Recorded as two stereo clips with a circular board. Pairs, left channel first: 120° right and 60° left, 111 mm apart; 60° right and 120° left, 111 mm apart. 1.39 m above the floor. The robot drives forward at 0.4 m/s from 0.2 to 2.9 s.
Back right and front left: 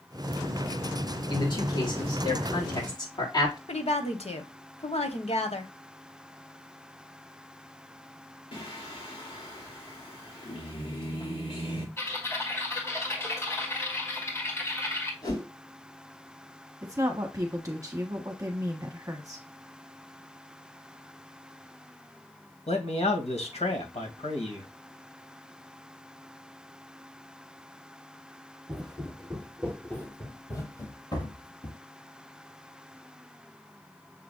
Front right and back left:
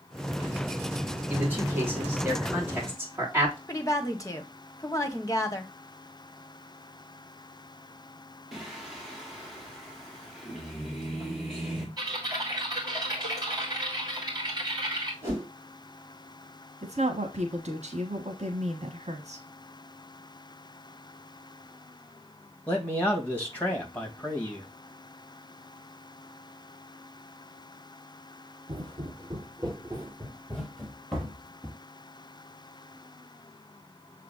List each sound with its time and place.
1.3 s a man speaking: 165° right, 2.5 m; by 3.6 s 170° right, 3 m
3.7 s a woman speaking: 120° right, 1.1 m
8.5 s singing: 155° right, 2 m
12.0 s typing on a keyboard: 175° left, 2 m
15.2 s a whoosh: 170° right, 3.5 m
16.8 s a woman speaking: 120° left, 1.2 m
22.7 s a man speaking: 135° right, 2 m
28.7 s footsteps: 140° left, 1.9 m; by 31.8 s 130° right, 2 m